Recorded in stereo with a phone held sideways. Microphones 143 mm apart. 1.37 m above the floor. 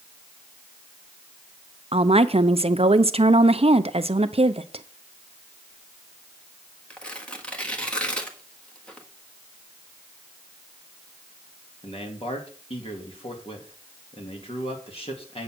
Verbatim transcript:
All my comings and goings turn on the hand as on a pivot. And they embarked eagerly forthwith, and they drew up the ship's anchor.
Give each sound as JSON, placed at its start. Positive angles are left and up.
{"t": 1.9, "sound": "a woman speaking", "side_deg": -45, "distance_m": 0.6}
{"t": 6.9, "sound": "tearing paper", "side_deg": 10, "distance_m": 1.5}
{"t": 11.8, "sound": "a man speaking", "side_deg": 45, "distance_m": 2.5}